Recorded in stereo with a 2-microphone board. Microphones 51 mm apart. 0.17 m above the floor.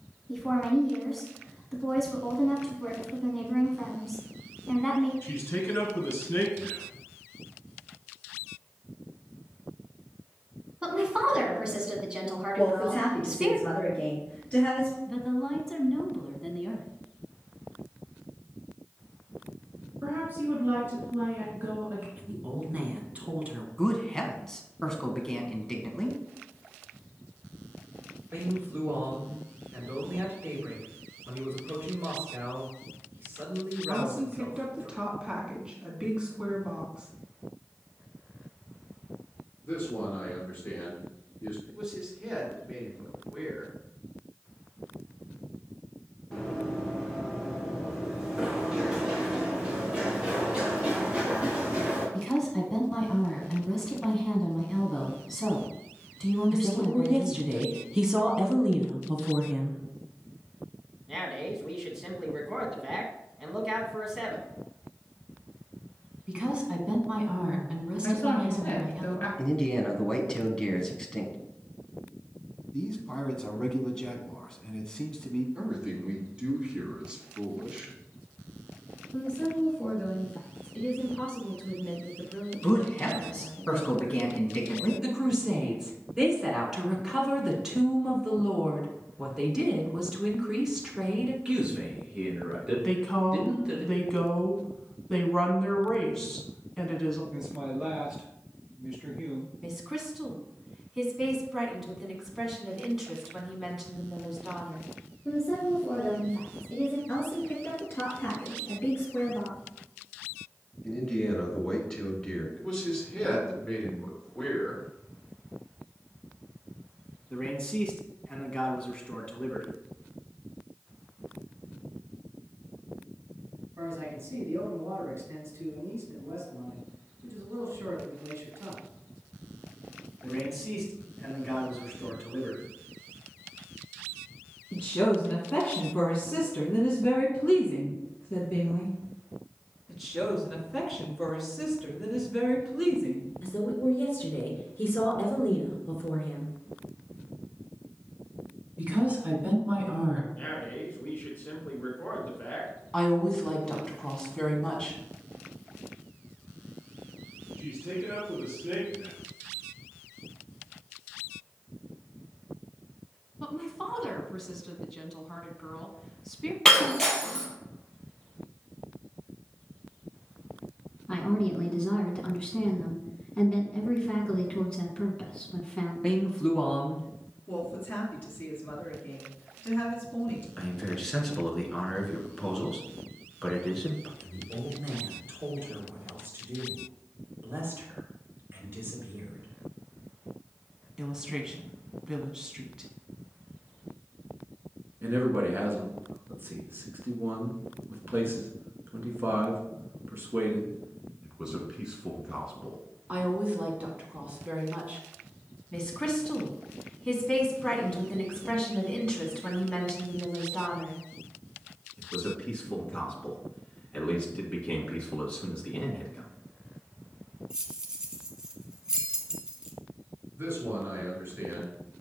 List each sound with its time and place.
0.3 s a woman speaking: 5° left (ahead or behind), 1.1 m
5.2 s a man speaking: 55° left (ahead or behind), 1.9 m
10.8 s a woman speaking: 20° right (ahead or behind), 1.6 m
12.6 s a woman speaking: 25° left (ahead or behind), 2.5 m
15.1 s a woman speaking: 5° left (ahead or behind), 1.3 m
20.0 s a woman speaking: 45° right (ahead or behind), 2 m
22.2 s a woman speaking: 30° right (ahead or behind), 1.4 m
23.8 s a man speaking: 10° left (ahead or behind), 1.1 m
28.3 s a man speaking: 50° right (ahead or behind), 3 m
33.9 s a woman speaking: 20° right (ahead or behind), 1.5 m
39.6 s a man speaking: 35° left (ahead or behind), 2.5 m
41.7 s a man speaking: 10° right (ahead or behind), 1.8 m
46.3 s running footsteps: 10° left (ahead or behind), 3 m; by 52.0 s 30° right (ahead or behind), 5 m
52.1 s a woman speaking: 5° left (ahead or behind), 1.2 m
56.5 s a woman speaking: 10° right (ahead or behind), 1.1 m
61.1 s a man speaking: 10° right (ahead or behind), 1.4 m
66.3 s a woman speaking: 20° right (ahead or behind), 1.5 m
68.0 s a woman speaking: 45° left (ahead or behind), 1.7 m
69.4 s a man speaking: 15° left (ahead or behind), 1.1 m
72.7 s a man speaking: 15° left (ahead or behind), 1.1 m
75.5 s a man speaking: 20° right (ahead or behind), 1.6 m
79.1 s a woman speaking: 20° left (ahead or behind), 2 m
82.6 s a man speaking: 20° left (ahead or behind), 1.4 m
85.0 s a woman speaking: 10° right (ahead or behind), 1.4 m
91.5 s a man speaking: 20° right (ahead or behind), 2 m
92.8 s a woman speaking: 10° left (ahead or behind), 1.0 m
97.3 s a man speaking: 10° right (ahead or behind), 3.5 m
99.6 s a woman speaking: 5° right (ahead or behind), 1.7 m
105.2 s a woman speaking: 5° left (ahead or behind), 3 m
107.1 s a woman speaking: 45° left (ahead or behind), 3 m
110.8 s a man speaking: 15° left (ahead or behind), 1.9 m
112.6 s a man speaking: 15° left (ahead or behind), 3 m
117.3 s a man speaking: 25° left (ahead or behind), 1.4 m
123.8 s a man speaking: 65° right (ahead or behind), 3.5 m
130.2 s a man speaking: 5° left (ahead or behind), 3.5 m
134.7 s a woman speaking: 25° left (ahead or behind), 1.6 m
139.9 s a woman speaking: centre (ahead or behind), 2 m
143.4 s a woman speaking: 45° left (ahead or behind), 1.9 m
148.8 s a woman speaking: 30° right (ahead or behind), 2 m
150.3 s a man speaking: 40° left (ahead or behind), 1.9 m
152.9 s a woman speaking: 15° left (ahead or behind), 1.6 m
157.6 s a man speaking: 30° right (ahead or behind), 2.5 m
163.4 s a woman speaking: 5° left (ahead or behind), 1.1 m
166.7 s breaking glass: 10° left (ahead or behind), 2 m
171.1 s a woman speaking: 20° left (ahead or behind), 1.7 m
176.0 s a man speaking: 15° left (ahead or behind), 1.2 m
177.5 s a woman speaking: 35° left (ahead or behind), 2 m
180.6 s a man speaking: 5° left (ahead or behind), 1.6 m
184.2 s a woman speaking: 50° right (ahead or behind), 2.5 m
191.0 s a woman speaking: 10° right (ahead or behind), 1.0 m
195.0 s a man speaking: 50° right (ahead or behind), 1.5 m
201.2 s a man speaking: 15° right (ahead or behind), 1.3 m
203.1 s a woman speaking: 30° right (ahead or behind), 1.7 m
205.7 s a woman speaking: 20° left (ahead or behind), 1.6 m
212.0 s a man speaking: 25° left (ahead or behind), 1.7 m
217.5 s keys jangling: 15° right (ahead or behind), 1.0 m
220.4 s a man speaking: 55° right (ahead or behind), 3 m